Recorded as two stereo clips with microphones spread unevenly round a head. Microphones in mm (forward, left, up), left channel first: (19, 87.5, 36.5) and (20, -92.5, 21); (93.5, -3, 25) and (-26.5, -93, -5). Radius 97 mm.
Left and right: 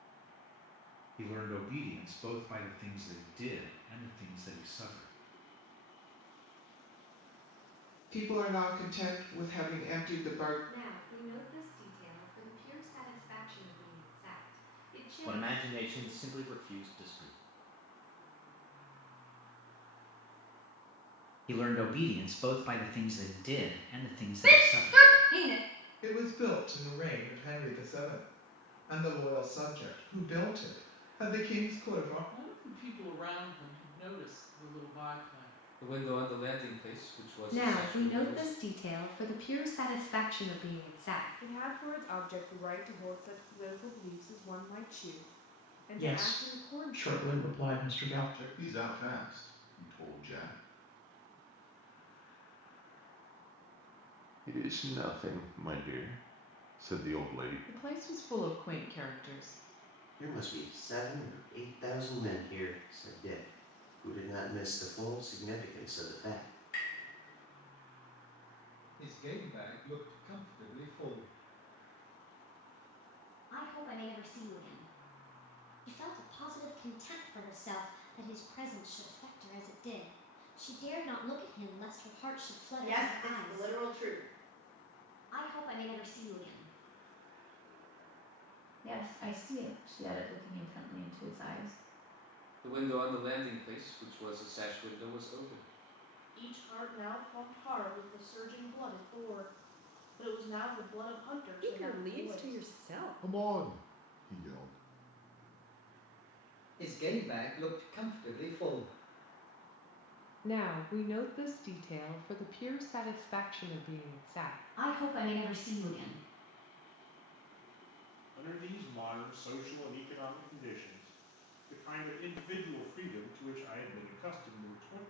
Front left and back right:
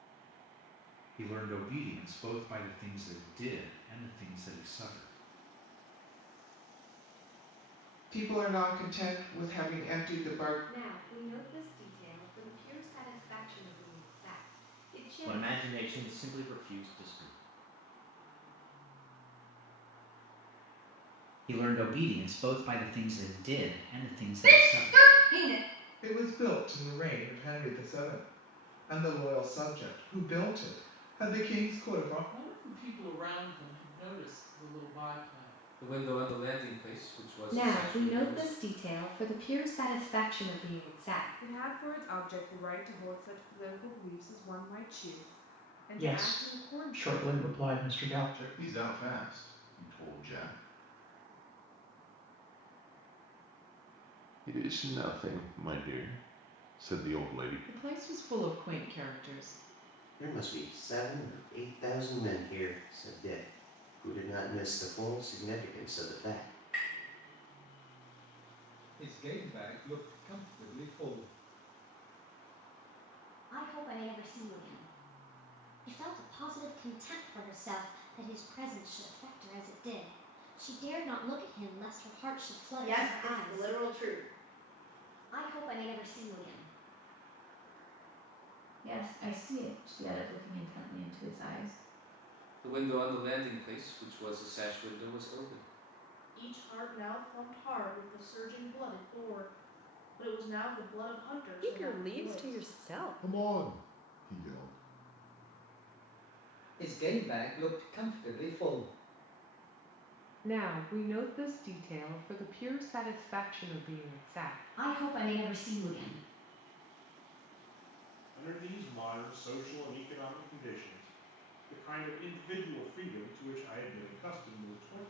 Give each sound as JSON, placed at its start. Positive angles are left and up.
{"t": 1.2, "sound": "a man speaking", "azimuth_deg": -155, "distance_m": 0.8}
{"t": 8.1, "sound": "a woman speaking", "azimuth_deg": 70, "distance_m": 2.0}
{"t": 10.7, "sound": "a woman speaking", "azimuth_deg": 65, "distance_m": 2.0}
{"t": 15.2, "sound": "a man speaking", "azimuth_deg": -170, "distance_m": 0.5}
{"t": 21.5, "sound": "a man speaking", "azimuth_deg": 175, "distance_m": 0.7}
{"t": 24.4, "sound": "a shout", "azimuth_deg": -175, "distance_m": 0.8}
{"t": 26.0, "sound": "a woman speaking", "azimuth_deg": 75, "distance_m": 1.6}
{"t": 32.3, "sound": "a woman speaking", "azimuth_deg": 155, "distance_m": 1.6}
{"t": 35.8, "sound": "a man speaking", "azimuth_deg": 115, "distance_m": 0.8}
{"t": 37.5, "sound": "a woman speaking", "azimuth_deg": 100, "distance_m": 0.9}
{"t": 41.4, "sound": "a woman speaking", "azimuth_deg": 40, "distance_m": 0.5}
{"t": 46.0, "sound": "a woman speaking", "azimuth_deg": 125, "distance_m": 1.2}
{"t": 48.3, "sound": "a man speaking", "azimuth_deg": 75, "distance_m": 2.0}
{"t": 54.5, "sound": "a man speaking", "azimuth_deg": -145, "distance_m": 0.5}
{"t": 57.7, "sound": "a woman speaking", "azimuth_deg": 170, "distance_m": 0.6}
{"t": 60.2, "sound": "a man speaking", "azimuth_deg": 60, "distance_m": 2.0}
{"t": 66.7, "sound": "tapping", "azimuth_deg": 120, "distance_m": 1.5}
{"t": 69.0, "sound": "a man speaking", "azimuth_deg": 120, "distance_m": 1.1}
{"t": 73.5, "sound": "a woman speaking", "azimuth_deg": 110, "distance_m": 1.0}
{"t": 75.9, "sound": "a woman speaking", "azimuth_deg": 145, "distance_m": 1.0}
{"t": 82.8, "sound": "a woman speaking", "azimuth_deg": -135, "distance_m": 1.2}
{"t": 85.3, "sound": "a woman speaking", "azimuth_deg": 100, "distance_m": 1.3}
{"t": 88.8, "sound": "a woman speaking", "azimuth_deg": 180, "distance_m": 1.3}
{"t": 92.6, "sound": "a man speaking", "azimuth_deg": -155, "distance_m": 1.0}
{"t": 96.4, "sound": "a woman speaking", "azimuth_deg": 30, "distance_m": 0.9}
{"t": 101.6, "sound": "a woman speaking", "azimuth_deg": -65, "distance_m": 0.6}
{"t": 103.2, "sound": "a man speaking", "azimuth_deg": 5, "distance_m": 0.8}
{"t": 106.8, "sound": "a man speaking", "azimuth_deg": 55, "distance_m": 2.0}
{"t": 110.4, "sound": "a woman speaking", "azimuth_deg": 150, "distance_m": 0.5}
{"t": 114.8, "sound": "a woman speaking", "azimuth_deg": 85, "distance_m": 1.8}
{"t": 118.4, "sound": "a man speaking", "azimuth_deg": 60, "distance_m": 1.8}